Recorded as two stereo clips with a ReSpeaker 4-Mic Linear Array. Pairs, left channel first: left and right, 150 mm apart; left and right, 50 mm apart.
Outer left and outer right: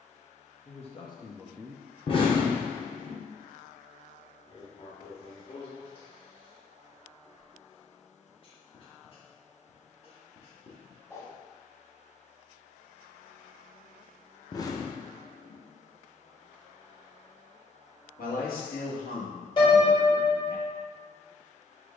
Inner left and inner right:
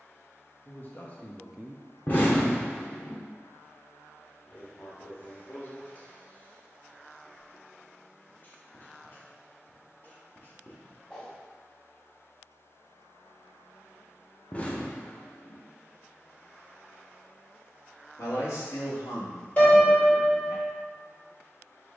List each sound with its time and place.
0.7 s a man speaking: 45° left (ahead or behind), 1.3 m; by 2.0 s 60° right (ahead or behind), 0.6 m
2.1 s an explosion: 35° left (ahead or behind), 1.1 m
4.5 s writing: 40° left (ahead or behind), 1.0 m
11.1 s a whoosh: 20° left (ahead or behind), 1.2 m
14.5 s an explosion: 25° left (ahead or behind), 0.5 m
18.2 s a man speaking: 85° left, 1.4 m
19.6 s a piano: 35° left (ahead or behind), 1.6 m